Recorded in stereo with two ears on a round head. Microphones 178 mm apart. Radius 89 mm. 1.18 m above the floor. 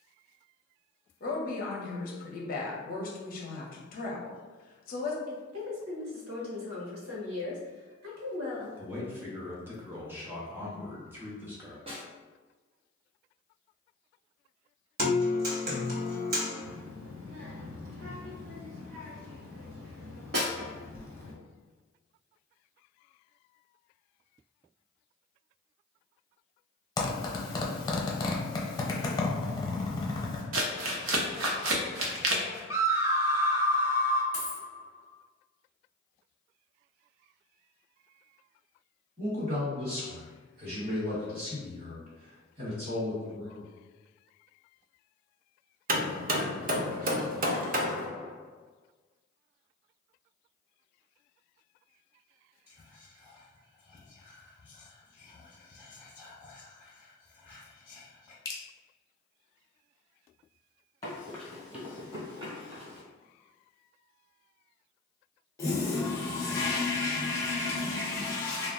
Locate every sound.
1.2 s a woman speaking: 45° left (ahead or behind), 0.8 m
5.3 s a woman speaking: 85° right, 0.9 m
8.8 s a man speaking: 10° right (ahead or behind), 0.7 m
11.9 s a snare drum: 30° right (ahead or behind), 0.9 m
15.0 s a guitar: 50° right (ahead or behind), 0.9 m
16.6 s a child speaking: 75° right (ahead or behind), 1.0 m
20.3 s a snare drum: 55° right (ahead or behind), 1.1 m
27.0 s a zipper: 20° left (ahead or behind), 0.7 m
30.5 s crumpling: 75° right (ahead or behind), 0.6 m
32.7 s a scream: 15° right (ahead or behind), 0.6 m
34.3 s a dropped coin: 35° left (ahead or behind), 1.0 m
39.2 s a man speaking: 40° right (ahead or behind), 1.6 m
45.9 s hammering: 45° right (ahead or behind), 0.5 m
52.7 s whispering: 20° left (ahead or behind), 0.7 m
58.5 s dripping: 20° left (ahead or behind), 0.6 m
61.0 s running footsteps: 15° left (ahead or behind), 1.3 m; by 63.0 s 40° right (ahead or behind), 1.5 m
65.6 s a toilet flushing: 15° left (ahead or behind), 0.9 m